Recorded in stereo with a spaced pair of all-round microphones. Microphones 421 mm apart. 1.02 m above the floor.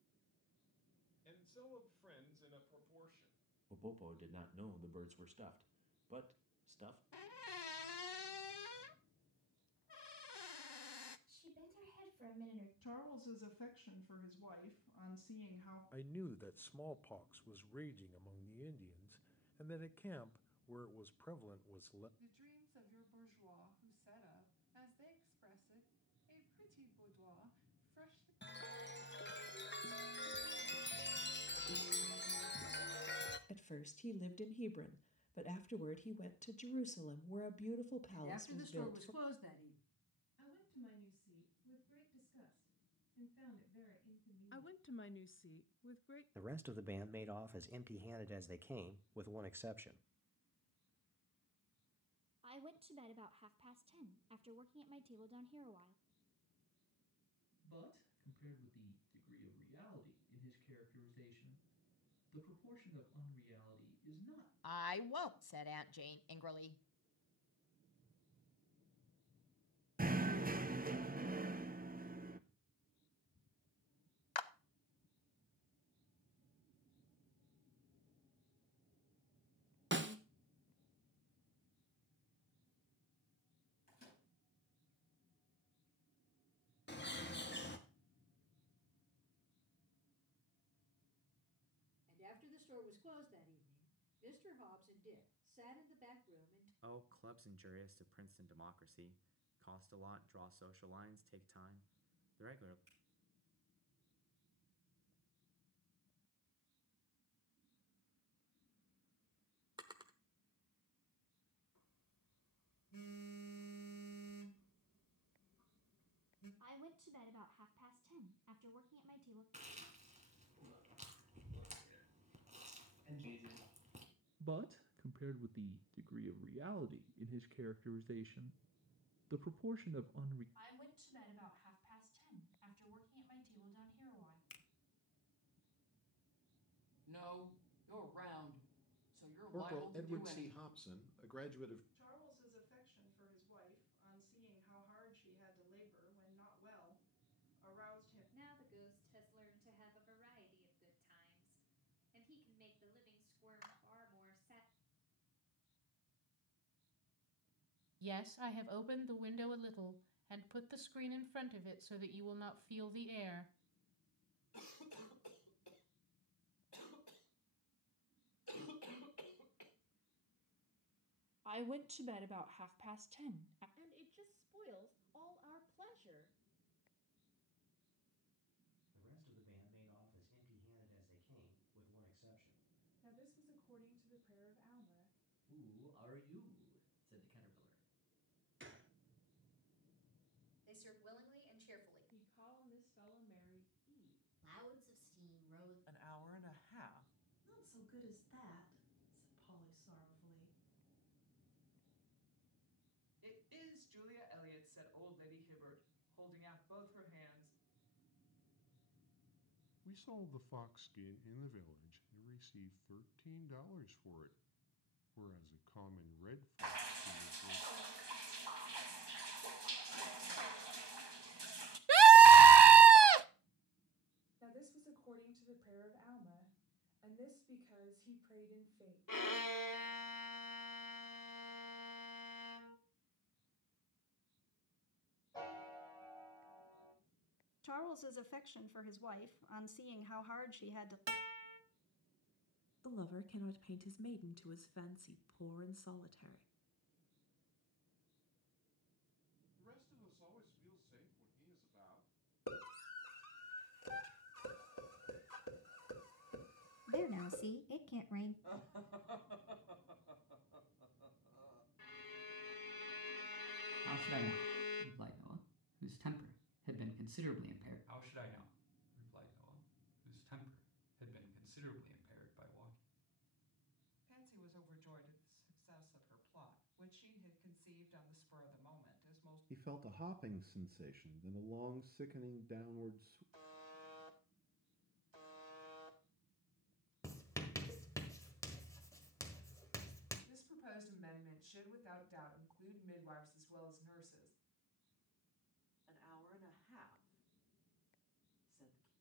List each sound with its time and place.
1.2 s a man speaking: 15° left (ahead or behind), 3.5 m; by 3.4 s 25° right (ahead or behind), 4 m
3.7 s a man speaking: 15° right (ahead or behind), 1.4 m
7.1 s a squeak: 65° left (ahead or behind), 0.7 m
11.3 s a woman speaking: 20° right (ahead or behind), 7.5 m
12.8 s a woman speaking: 50° left (ahead or behind), 1.7 m
15.9 s a man speaking: 5° left (ahead or behind), 0.6 m
22.2 s a woman speaking: 75° right (ahead or behind), 2.5 m
28.4 s a chime: 25° left (ahead or behind), 0.9 m
33.5 s a woman speaking: 15° left (ahead or behind), 1.3 m
38.1 s a woman speaking: 50° left (ahead or behind), 2 m
40.4 s a woman speaking: 55° left (ahead or behind), 7.5 m
44.5 s a woman speaking: 30° left (ahead or behind), 0.6 m
46.4 s a man speaking: 5° right (ahead or behind), 0.7 m
52.4 s a woman speaking: 15° right (ahead or behind), 0.7 m
57.6 s a man speaking: 55° left (ahead or behind), 7.5 m
64.6 s a woman speaking: 55° left (ahead or behind), 0.6 m
70.0 s knocking: 20° right (ahead or behind), 0.5 m
74.3 s a clap: 80° left, 0.6 m
79.9 s a snare drum: 25° right (ahead or behind), 0.8 m
83.9 s a microwave: 20° left (ahead or behind), 9 m
86.9 s a bird: 25° left (ahead or behind), 1.2 m
92.1 s a woman speaking: 15° right (ahead or behind), 3.5 m
96.8 s a man speaking: 30° right (ahead or behind), 0.7 m
102.9 s a finger snap: 70° right (ahead or behind), 7 m
109.8 s a drawer: 10° right (ahead or behind), 0.9 m
111.8 s a phone buzzing: 45° left (ahead or behind), 1.5 m
116.6 s a woman speaking: 45° right (ahead or behind), 0.9 m
119.5 s chewing: 15° right (ahead or behind), 2 m
124.4 s a man speaking: 30° right (ahead or behind), 0.5 m
130.6 s a woman speaking: 65° right (ahead or behind), 7.5 m
134.5 s a finger snap: 50° left (ahead or behind), 0.8 m
137.1 s a woman speaking: 65° right (ahead or behind), 2.5 m
139.5 s a man speaking: centre (ahead or behind), 1.1 m
141.9 s a woman speaking: 25° left (ahead or behind), 9 m
148.3 s a woman speaking: 20° right (ahead or behind), 3 m
153.6 s a clap: 20° right (ahead or behind), 3 m
158.0 s a woman speaking: 70° right (ahead or behind), 1.0 m
164.5 s a cough: 60° left (ahead or behind), 3 m
171.4 s a woman speaking: 15° right (ahead or behind), 1.0 m
173.8 s a woman speaking: 15° right (ahead or behind), 1.7 m
178.9 s a man speaking: 45° right (ahead or behind), 3.5 m
183.0 s a woman speaking: 5° left (ahead or behind), 9 m
185.5 s a man speaking: 10° right (ahead or behind), 7 m
188.6 s a gunshot: 25° right (ahead or behind), 0.8 m
190.7 s a woman speaking: 85° right, 4 m
192.1 s a woman speaking: 25° left (ahead or behind), 2.5 m
194.4 s a woman speaking: 30° right (ahead or behind), 6 m
195.9 s a woman speaking: 70° left (ahead or behind), 1.3 m
197.4 s a woman speaking: 30° left (ahead or behind), 4.5 m
203.2 s a woman speaking: 50° right (ahead or behind), 4 m
209.8 s a man speaking: 60° left (ahead or behind), 0.7 m
216.6 s dripping: 65° right (ahead or behind), 1.0 m
221.9 s a scream: 65° right (ahead or behind), 0.5 m
224.4 s a woman speaking: 10° right (ahead or behind), 5 m
229.1 s a violin: 45° left (ahead or behind), 1.0 m
235.3 s a piano: 10° left (ahead or behind), 8 m
237.6 s a woman speaking: 45° left (ahead or behind), 0.8 m
241.1 s a guitar: 75° right (ahead or behind), 1.1 m
242.8 s a woman speaking: 35° left (ahead or behind), 1.0 m
249.6 s a man speaking: 20° right (ahead or behind), 7 m
252.5 s a scream: 45° left (ahead or behind), 2.5 m
256.9 s a woman speaking: 45° left (ahead or behind), 0.8 m
258.4 s laughter: 60° right (ahead or behind), 2.5 m
261.8 s a violin: 50° left (ahead or behind), 1.1 m
263.9 s a man speaking: 50° right (ahead or behind), 1.2 m
267.9 s a man speaking: 85° right, 3.5 m
274.1 s a woman speaking: 65° right (ahead or behind), 3.5 m
279.5 s a man speaking: 20° right (ahead or behind), 0.8 m
283.3 s a buzzer: 75° right (ahead or behind), 1.7 m
287.0 s writing: 5° left (ahead or behind), 1.4 m
290.3 s a woman speaking: 70° right (ahead or behind), 5.5 m
295.9 s a woman speaking: centre (ahead or behind), 9 m